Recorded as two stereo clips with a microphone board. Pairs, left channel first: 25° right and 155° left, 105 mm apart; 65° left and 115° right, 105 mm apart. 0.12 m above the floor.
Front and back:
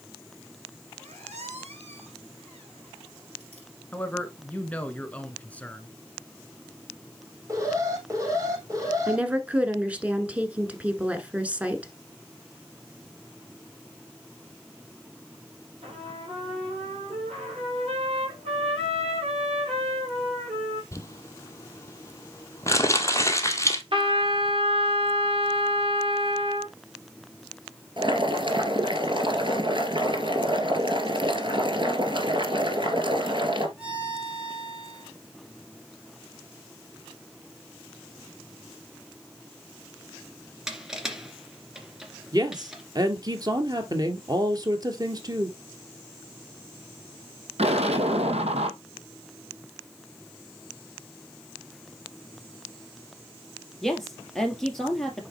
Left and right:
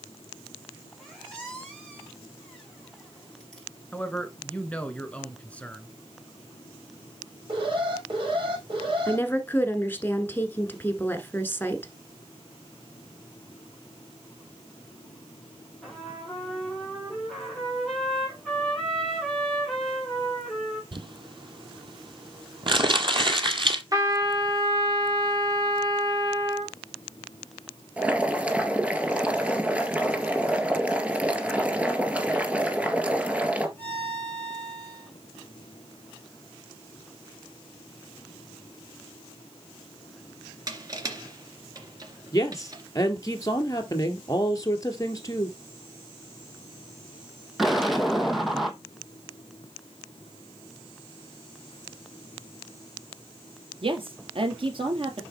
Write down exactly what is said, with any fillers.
However, you know your own concern. I never could understand taking to people at first sight. Yes, and keeps on happening. All sorts of things, too. Yes, and keeps on happening.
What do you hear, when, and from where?
1.0 s a squeak: 150° left, 5 m
3.9 s a man speaking: 20° left, 1.2 m
7.5 s an alarm: 145° right, 5 m
9.1 s a woman speaking: 100° left, 1.3 m
15.8 s a trumpet: 155° left, 4 m
20.9 s crumpling: 80° right, 1.5 m
23.9 s a trumpet: 165° right, 3.5 m
28.0 s boiling: 175° left, 1.8 m
33.8 s a violin: 125° right, 5 m
40.7 s crushing: 120° right, 2 m
42.3 s a woman speaking: 115° left, 1.8 m
47.6 s an explosion: 160° left, 1.2 m
53.8 s a woman speaking: 110° right, 2.5 m